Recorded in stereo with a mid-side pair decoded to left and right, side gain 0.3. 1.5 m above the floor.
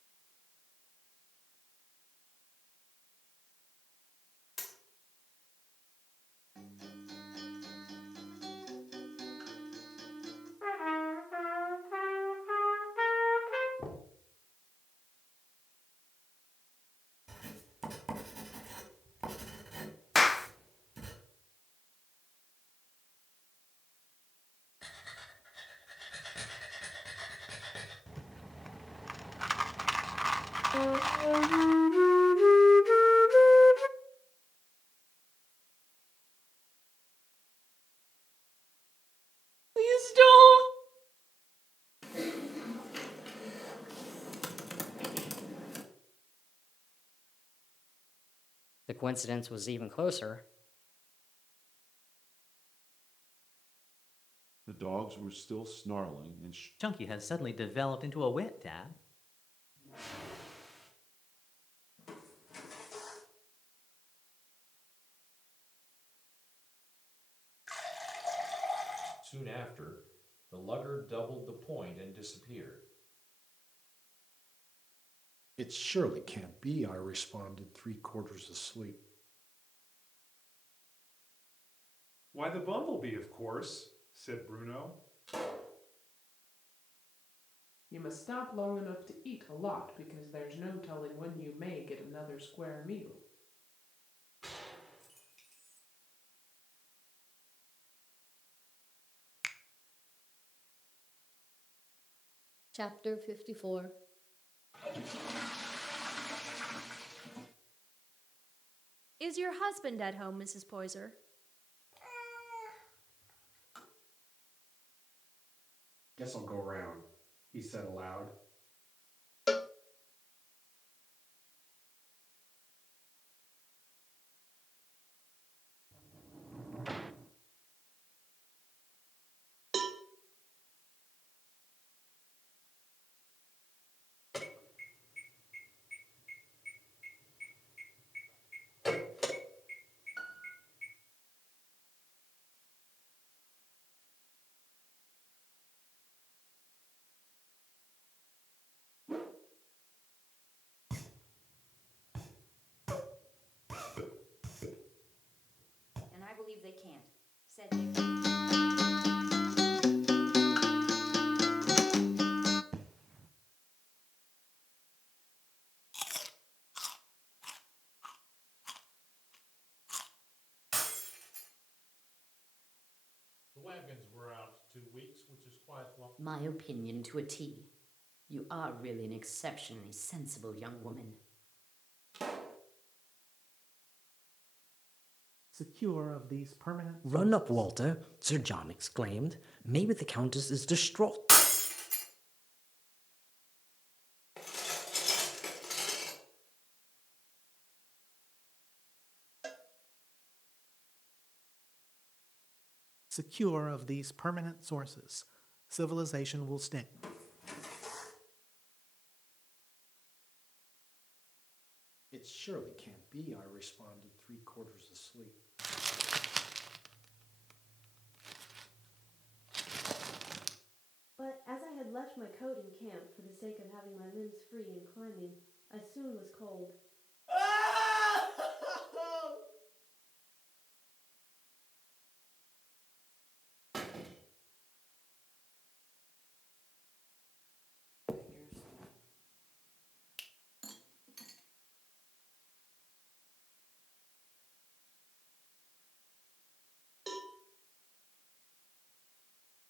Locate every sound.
4.6 s a dropped coin: 45° left, 3 m
6.5 s a guitar: 40° right, 4 m
10.6 s a trumpet: 25° left, 6 m
13.8 s knocking: 55° left, 2.5 m
17.3 s writing: 35° right, 4 m
20.1 s a clap: 35° left, 0.8 m
24.8 s breathing: 20° left, 5 m
28.1 s a rattle: 5° right, 0.6 m
30.7 s a flute: 25° left, 0.6 m
39.8 s crying: 65° right, 0.6 m
42.0 s typing on a keyboard: 15° left, 2 m
48.9 s a man speaking: 65° left, 0.6 m
54.7 s a man speaking: 40° right, 1.0 m
56.8 s a man speaking: 50° left, 1.0 m
59.8 s a whoosh: 20° left, 4 m
62.0 s crushing: 65° left, 2.5 m
67.7 s a running tap: 25° left, 3 m
69.2 s a man speaking: straight ahead, 5.5 m
75.6 s a man speaking: 35° right, 1.6 m
82.3 s a man speaking: 5° left, 3.5 m
85.3 s a pop: 5° left, 5 m
87.9 s a woman speaking: 65° left, 1.9 m
94.4 s a gunshot: 10° right, 4.5 m
99.4 s a finger snap: 20° left, 0.9 m
102.7 s a woman speaking: straight ahead, 1.5 m
104.7 s a toilet flushing: 5° left, 1.0 m
109.2 s a woman speaking: 50° right, 0.8 m
111.9 s a cat meowing: 5° left, 2.5 m
113.8 s tapping: 20° left, 5 m
116.2 s a man speaking: 40° right, 3 m
119.5 s a cowbell: 35° left, 0.6 m
125.9 s a sliding door: 25° right, 0.9 m
129.7 s a cowbell: 65° right, 1.1 m
134.3 s an alarm: 20° left, 6 m
140.2 s a piano: 10° right, 2.5 m
149.1 s a whoosh: 20° right, 1.6 m
150.9 s a pop: 30° right, 4.5 m
156.1 s a woman speaking: 5° left, 3.5 m
157.7 s a guitar: 40° left, 0.7 m
162.7 s an explosion: 40° right, 1.0 m
165.9 s chewing: 25° left, 0.8 m
170.7 s breaking glass: 35° right, 4.5 m
173.6 s a man speaking: 5° left, 5 m
176.2 s a woman speaking: 40° right, 2 m
182.1 s a pop: 50° right, 2 m
185.5 s a man speaking: 65° right, 0.7 m
187.0 s a man speaking: 10° right, 0.8 m
191.3 s breaking glass: 5° right, 3 m
194.4 s dishes clattering: 40° left, 3.5 m
199.4 s a cowbell: 35° right, 1.0 m
203.1 s a man speaking: 15° right, 0.6 m
206.9 s crushing: 40° left, 2 m
212.1 s a man speaking: 35° left, 2 m
215.6 s crumpling: 40° right, 0.8 m
221.2 s a woman speaking: 20° left, 2.5 m
227.3 s crying: 10° left, 6.5 m
233.7 s a squeak: 45° right, 2.5 m
238.1 s a finger snap: straight ahead, 1.5 m
240.6 s a rattle: 25° right, 2 m
247.1 s a cowbell: 15° right, 3.5 m